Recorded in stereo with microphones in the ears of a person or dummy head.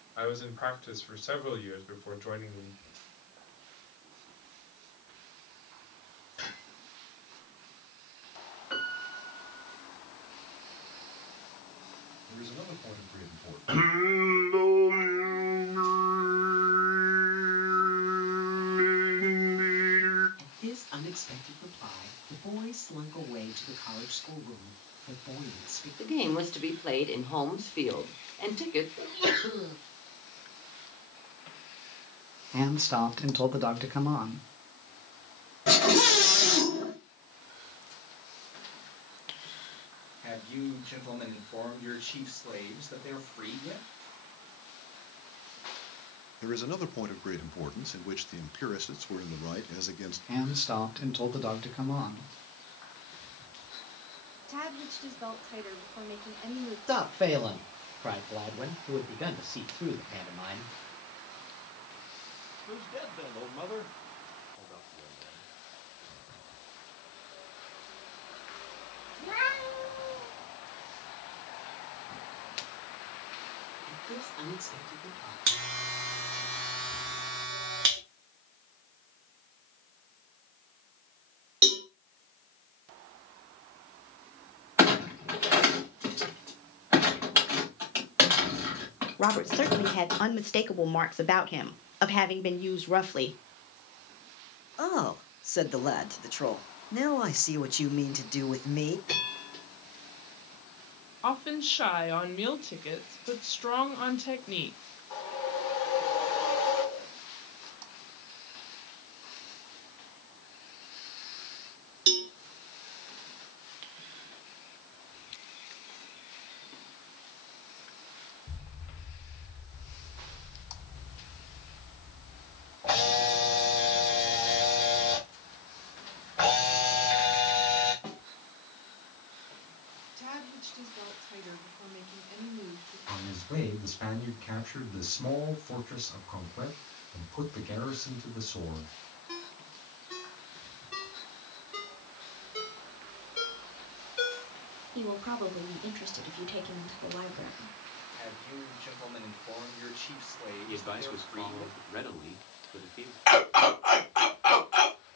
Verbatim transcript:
I was in practice for several years before joining them. There is another point of great importance. His unexpected reply, the boy slunk away to the college schoolroom. The boy would speak. The game was to be played in Holmes Field, and tickets. Anne stopped and told the dog to come on. Have you gentlemen informed your chief slaves that they are free yet? There is another point of great importance in which the empiricists were in the right as against... Anne stopped and told the dog to come on. Tad hitched his belt tighter before making any move. Stop, Phelan, cried Gladwin, who had begun to see through the pantomime. Who's dead then, old mother? Hold up, young man. At this unexpected reply. Robert certainly had unmistakable marks about him of having been used roughly. Oh, said the lad to the troll. Now I see what you mean to do with me. Often shy on meal tickets, but strong on technique. On his way, the Spaniard captured the small fortress of Conquet and put the garrison to the sword. He will probably be interested if you take him into the library. Have you gentlemen informed your chief slaves? The advice was followed readily, but the fever...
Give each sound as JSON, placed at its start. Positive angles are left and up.
{"t": 0.2, "sound": "a man speaking", "side_deg": 60, "distance_m": 2.0}
{"t": 2.8, "sound": "knocking", "side_deg": 50, "distance_m": 3.0}
{"t": 8.7, "sound": "a piano", "side_deg": 0, "distance_m": 1.3}
{"t": 12.3, "sound": "a man speaking", "side_deg": 30, "distance_m": 3.0}
{"t": 13.7, "sound": "singing", "side_deg": -25, "distance_m": 0.8}
{"t": 20.4, "sound": "a woman speaking", "side_deg": 45, "distance_m": 2.5}
{"t": 26.0, "sound": "a woman speaking", "side_deg": 10, "distance_m": 1.2}
{"t": 29.0, "sound": "a sneeze", "side_deg": -25, "distance_m": 1.7}
{"t": 32.5, "sound": "a man speaking", "side_deg": -10, "distance_m": 0.6}
{"t": 35.7, "sound": "a scream", "side_deg": 40, "distance_m": 4.0}
{"t": 40.2, "sound": "a man speaking", "side_deg": 45, "distance_m": 4.0}
{"t": 46.4, "sound": "a man speaking", "side_deg": 70, "distance_m": 0.6}
{"t": 50.3, "sound": "a man speaking", "side_deg": 0, "distance_m": 0.8}
{"t": 54.5, "sound": "a woman speaking", "side_deg": -10, "distance_m": 0.8}
{"t": 56.9, "sound": "a man speaking", "side_deg": -10, "distance_m": 0.7}
{"t": 62.7, "sound": "a man speaking", "side_deg": 0, "distance_m": 0.8}
{"t": 69.2, "sound": "a cat meowing", "side_deg": 50, "distance_m": 1.7}
{"t": 73.9, "sound": "a woman speaking", "side_deg": 25, "distance_m": 3.0}
{"t": 75.5, "sound": "a buzzer", "side_deg": -65, "distance_m": 0.6}
{"t": 81.6, "sound": "a cowbell", "side_deg": -30, "distance_m": 0.6}
{"t": 84.8, "sound": "a clunk", "side_deg": -10, "distance_m": 1.1}
{"t": 89.2, "sound": "a woman speaking", "side_deg": 40, "distance_m": 0.5}
{"t": 94.8, "sound": "a man speaking", "side_deg": 55, "distance_m": 0.5}
{"t": 99.1, "sound": "a bell", "side_deg": 50, "distance_m": 4.5}
{"t": 101.2, "sound": "a woman speaking", "side_deg": 30, "distance_m": 0.7}
{"t": 105.1, "sound": "a whoosh", "side_deg": 25, "distance_m": 3.5}
{"t": 112.1, "sound": "a cowbell", "side_deg": -65, "distance_m": 0.7}
{"t": 118.5, "sound": "an explosion", "side_deg": 35, "distance_m": 0.7}
{"t": 122.8, "sound": "a camera shutter", "side_deg": 20, "distance_m": 1.5}
{"t": 128.0, "sound": "a snare drum", "side_deg": 5, "distance_m": 2.0}
{"t": 130.2, "sound": "a woman speaking", "side_deg": -45, "distance_m": 1.4}
{"t": 133.1, "sound": "a man speaking", "side_deg": 45, "distance_m": 3.0}
{"t": 139.3, "sound": "a ringtone", "side_deg": 5, "distance_m": 2.0}
{"t": 144.9, "sound": "a woman speaking", "side_deg": -70, "distance_m": 0.9}
{"t": 148.2, "sound": "a man speaking", "side_deg": 5, "distance_m": 1.5}
{"t": 150.7, "sound": "a man speaking", "side_deg": 20, "distance_m": 1.2}
{"t": 153.3, "sound": "a dog barking", "side_deg": 30, "distance_m": 1.3}